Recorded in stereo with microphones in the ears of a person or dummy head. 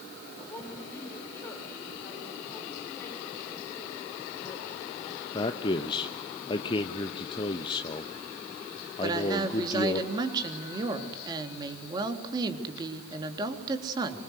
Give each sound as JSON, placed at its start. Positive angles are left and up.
{"t": 0.4, "sound": "a woman speaking", "side_deg": 5, "distance_m": 5.5}
{"t": 5.3, "sound": "a man speaking", "side_deg": 35, "distance_m": 1.1}
{"t": 9.0, "sound": "a woman speaking", "side_deg": -15, "distance_m": 3.0}